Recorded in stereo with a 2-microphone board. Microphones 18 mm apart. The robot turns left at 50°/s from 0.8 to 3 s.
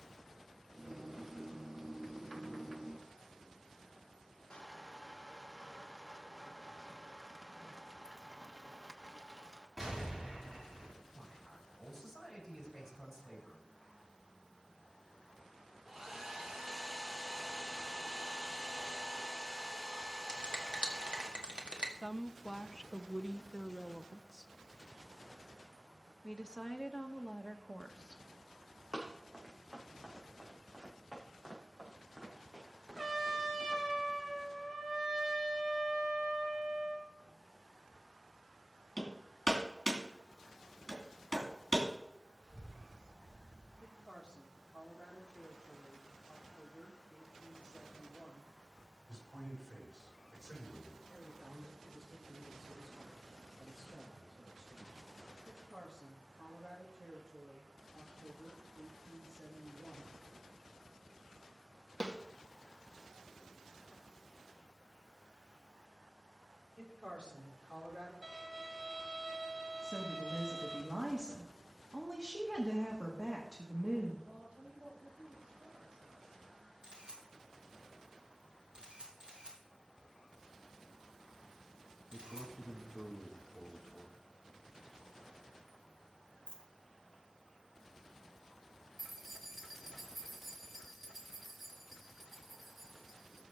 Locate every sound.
4.5 s crushing: 45° left (ahead or behind), 1.4 m
9.8 s an explosion: 70° right (ahead or behind), 7.5 m
11.1 s a man speaking: 20° right (ahead or behind), 6.5 m
15.8 s a hair dryer: 30° right (ahead or behind), 3 m
20.3 s a finger snap: 65° right (ahead or behind), 1.8 m
22.0 s a woman speaking: 20° left (ahead or behind), 0.7 m
26.2 s a woman speaking: 45° left (ahead or behind), 1.3 m
28.9 s running footsteps: 50° right (ahead or behind), 3.5 m; by 33.8 s 30° right (ahead or behind), 5.5 m
33.0 s a trumpet: 30° right (ahead or behind), 4.5 m
39.0 s hammering: 25° left (ahead or behind), 2.5 m
42.4 s a child speaking: 40° right (ahead or behind), 6 m
43.8 s a woman speaking: 45° left (ahead or behind), 1.8 m
49.1 s a man speaking: 40° right (ahead or behind), 5.5 m
51.1 s a man speaking: 10° right (ahead or behind), 4 m
55.5 s a woman speaking: 30° right (ahead or behind), 2 m
62.0 s a snare drum: 65° right (ahead or behind), 1.8 m
66.8 s a woman speaking: 70° right (ahead or behind), 4 m
68.2 s a violin: 30° right (ahead or behind), 3 m
69.8 s a woman speaking: 45° right (ahead or behind), 1.9 m
74.2 s a woman speaking: 75° right (ahead or behind), 5.5 m
76.8 s a camera shutter: 65° right (ahead or behind), 6.5 m
82.1 s a man speaking: 20° right (ahead or behind), 1.6 m
86.5 s a dropped coin: 45° left (ahead or behind), 1.8 m
89.0 s keys jangling: 10° right (ahead or behind), 2.5 m